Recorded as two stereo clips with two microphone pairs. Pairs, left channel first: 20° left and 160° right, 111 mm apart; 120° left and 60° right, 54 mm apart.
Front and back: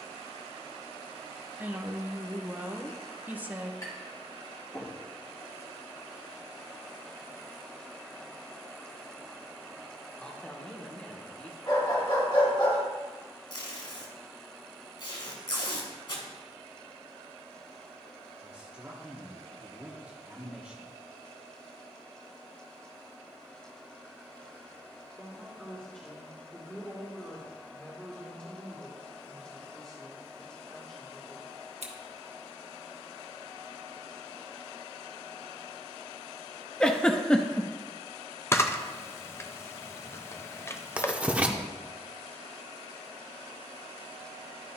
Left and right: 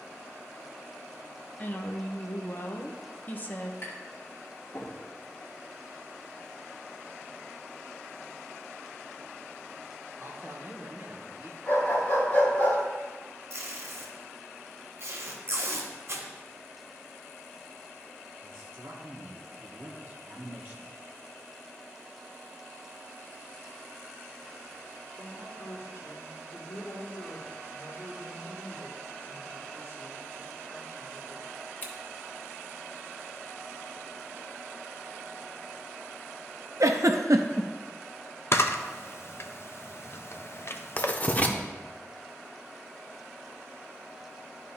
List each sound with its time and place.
1.6 s a woman speaking: 140° left, 0.8 m
3.8 s tapping: 80° left, 2 m
10.2 s a man speaking: 60° right, 1.0 m
11.7 s a dog barking: 60° left, 3.5 m
13.5 s tape being pulled: 20° right, 1.8 m
18.4 s a man speaking: 90° right, 0.9 m
25.2 s a woman speaking: 100° left, 2.5 m
31.8 s scissors: straight behind, 1.2 m
36.8 s a giggle: 65° right, 0.5 m
38.5 s a camera shutter: 85° left, 0.5 m
41.0 s writing: 135° left, 0.6 m